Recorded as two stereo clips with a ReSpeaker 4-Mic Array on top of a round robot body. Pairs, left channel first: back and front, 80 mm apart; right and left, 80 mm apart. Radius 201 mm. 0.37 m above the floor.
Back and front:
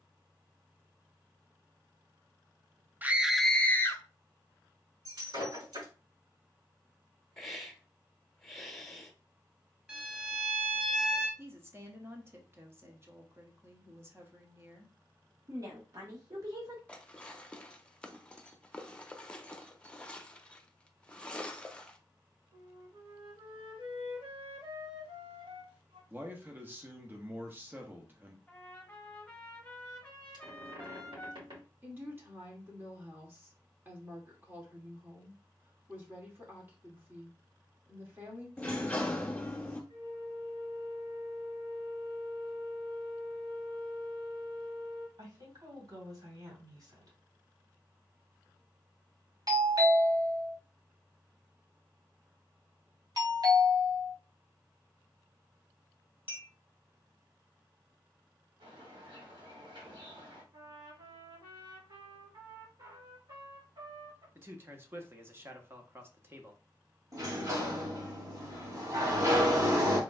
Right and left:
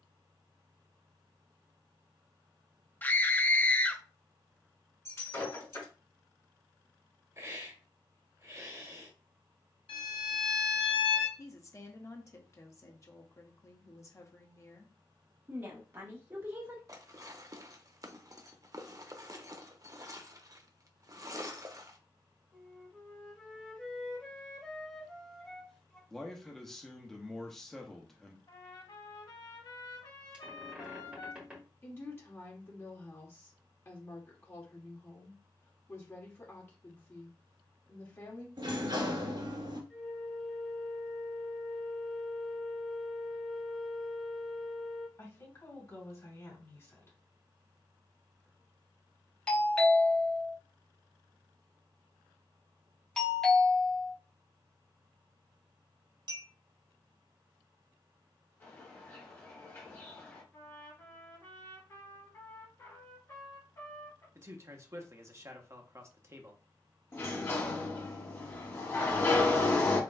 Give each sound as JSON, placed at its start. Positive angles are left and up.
{"t": 3.0, "sound": "a scream", "azimuth_deg": -45, "distance_m": 0.9}
{"t": 5.0, "sound": "breaking glass", "azimuth_deg": -35, "distance_m": 3.0}
{"t": 7.4, "sound": "a hiss", "azimuth_deg": 90, "distance_m": 1.7}
{"t": 9.9, "sound": "a violin", "azimuth_deg": -80, "distance_m": 0.6}
{"t": 11.4, "sound": "a woman speaking", "azimuth_deg": -50, "distance_m": 1.4}
{"t": 15.5, "sound": "a woman speaking", "azimuth_deg": 35, "distance_m": 1.3}
{"t": 16.9, "sound": "dishes clattering", "azimuth_deg": 105, "distance_m": 1.0}
{"t": 22.5, "sound": "a flute", "azimuth_deg": -10, "distance_m": 1.2}
{"t": 26.1, "sound": "a man speaking", "azimuth_deg": -10, "distance_m": 1.1}
{"t": 28.5, "sound": "a trumpet", "azimuth_deg": -105, "distance_m": 1.5}
{"t": 30.3, "sound": "a squeak", "azimuth_deg": 15, "distance_m": 2.5}
{"t": 31.8, "sound": "a woman speaking", "azimuth_deg": -45, "distance_m": 1.7}
{"t": 38.6, "sound": "a sliding door", "azimuth_deg": 110, "distance_m": 1.8}
{"t": 39.9, "sound": "a flute", "azimuth_deg": 0, "distance_m": 1.1}
{"t": 45.2, "sound": "a woman speaking", "azimuth_deg": -35, "distance_m": 3.5}
{"t": 49.5, "sound": "a doorbell", "azimuth_deg": -15, "distance_m": 2.5}
{"t": 53.2, "sound": "a doorbell", "azimuth_deg": -10, "distance_m": 1.9}
{"t": 56.3, "sound": "a clink", "azimuth_deg": 65, "distance_m": 2.0}
{"t": 58.6, "sound": "a bird", "azimuth_deg": -25, "distance_m": 1.7}
{"t": 60.5, "sound": "a trumpet", "azimuth_deg": -35, "distance_m": 2.0}
{"t": 64.3, "sound": "a man speaking", "azimuth_deg": 50, "distance_m": 1.0}
{"t": 67.1, "sound": "a sliding door", "azimuth_deg": -35, "distance_m": 1.9}